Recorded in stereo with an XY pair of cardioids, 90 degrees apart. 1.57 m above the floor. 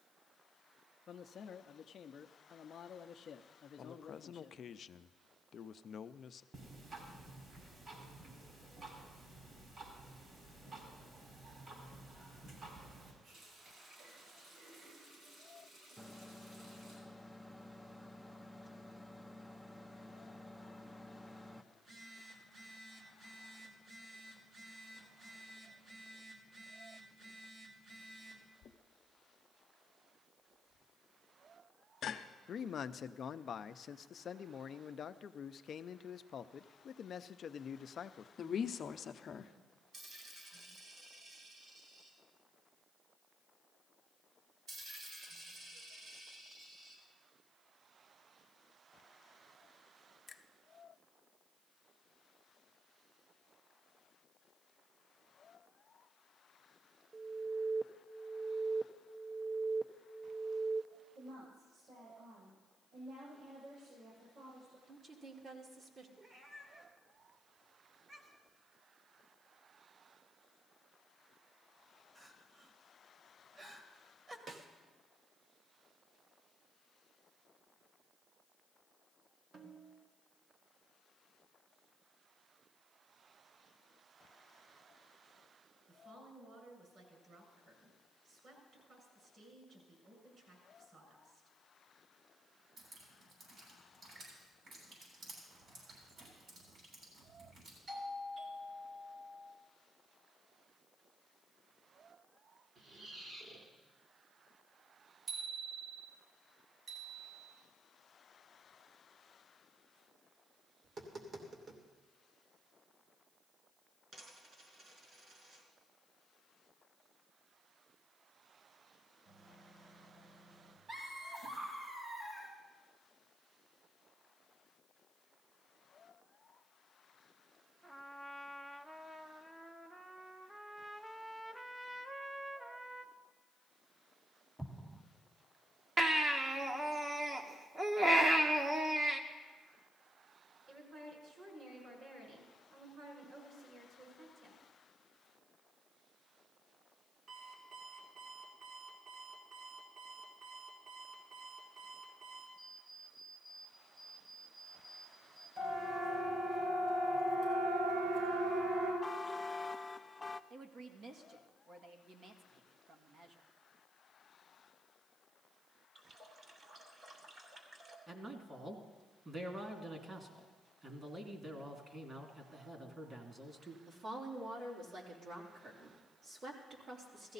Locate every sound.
1.1 s a man speaking: 55° left, 0.6 m
3.8 s a man speaking: 60° left, 0.5 m
6.5 s ticking: 55° right, 4.5 m
13.2 s a running tap: 65° right, 8.5 m
16.0 s a microwave: 5° right, 0.7 m
21.7 s a phone buzzing: 60° right, 2.5 m
28.6 s knocking: 70° left, 0.8 m
32.5 s a man speaking: 60° left, 0.6 m
38.4 s a woman speaking: 55° left, 0.7 m
39.9 s a dropped coin: 50° right, 4.5 m
44.7 s a dropped coin: 65° right, 4 m
50.3 s a finger snap: 40° left, 0.7 m
57.1 s an alarm: 30° right, 0.8 m
61.1 s a woman speaking: 55° right, 9 m
64.9 s a woman speaking: 50° right, 2 m
66.2 s a cat meowing: 50° right, 2.5 m
72.2 s crying: 35° right, 1.8 m
74.5 s a snare drum: 55° right, 1.3 m
79.5 s a snare drum: 55° right, 2.0 m
85.9 s a woman speaking: 55° right, 7 m
92.8 s dripping: 60° right, 6.5 m
97.9 s a doorbell: 40° right, 3 m
102.8 s a squeak: 60° right, 3 m
105.3 s a bicycle bell: 60° right, 3.5 m
106.9 s a bicycle bell: 60° right, 8 m
110.8 s tapping: 50° right, 2.5 m
114.1 s a dropped coin: 50° right, 5 m
119.2 s a microwave: 65° right, 6.5 m
120.9 s laughter: 65° right, 2.5 m
127.8 s a trumpet: 5° right, 0.7 m
134.6 s an explosion: 5° right, 0.8 m
136.0 s a baby crying: 35° right, 1.3 m
140.7 s a woman speaking: 55° right, 6 m
147.3 s an alarm clock: 65° right, 3.5 m
152.6 s an alarm clock: 70° right, 7.5 m
155.6 s a siren: 65° right, 8 m
159.0 s a buzzer: 20° left, 0.5 m
160.5 s a woman speaking: 70° right, 1.7 m
165.9 s a running tap: 55° right, 2.5 m
168.1 s a man speaking: 40° right, 2.5 m
173.9 s a woman speaking: 70° right, 3.5 m